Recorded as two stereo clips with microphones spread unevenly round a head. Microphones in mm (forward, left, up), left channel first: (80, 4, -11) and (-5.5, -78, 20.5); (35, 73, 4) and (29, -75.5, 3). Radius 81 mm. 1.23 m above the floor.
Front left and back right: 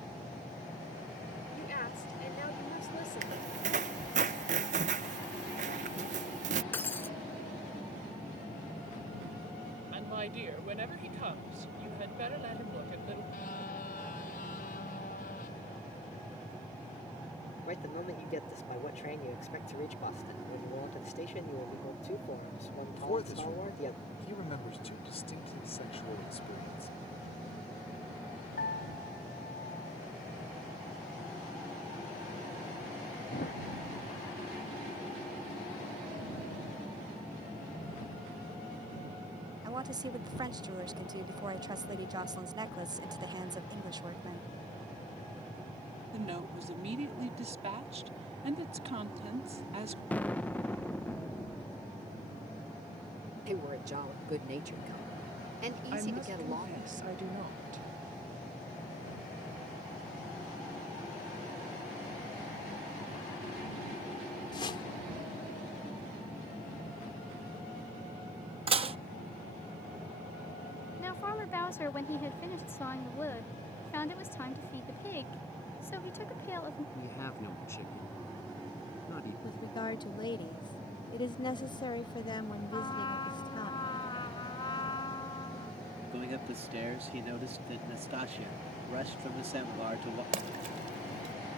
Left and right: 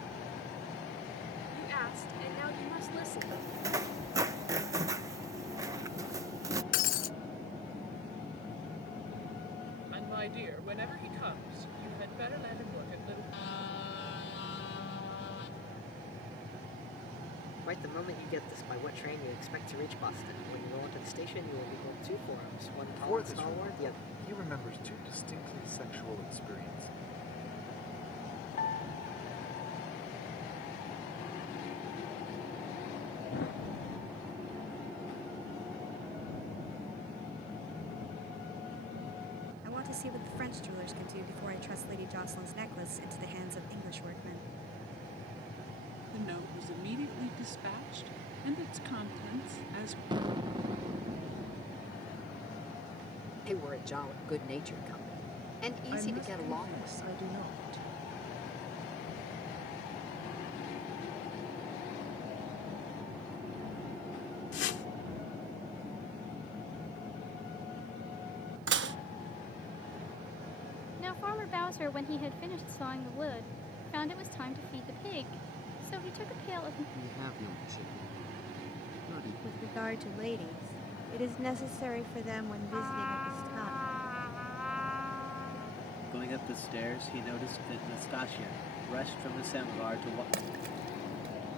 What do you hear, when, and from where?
1.5 s a woman speaking: 85° left
3.2 s a squeak: 165° right
6.7 s breaking glass: 130° left
9.9 s a woman speaking: 125° right
13.3 s a car horn: 90° left
17.7 s a man speaking: 95° left
22.9 s a man speaking: 5° left
28.6 s a piano: 60° left
33.3 s a thud: 75° left
39.6 s a woman speaking: 75° right
46.1 s a woman speaking: 100° right
50.1 s an explosion: 30° right
53.5 s a woman speaking: 175° left
55.9 s a woman speaking: 120° right
64.5 s a whoosh: 110° left
68.7 s dishes clattering: 100° right
71.0 s a woman speaking: 10° left
77.0 s a woman speaking: 25° right
79.4 s a woman speaking: 5° right
82.7 s a trumpet: 5° right
86.1 s a man speaking: 165° left
90.3 s a splash: 130° right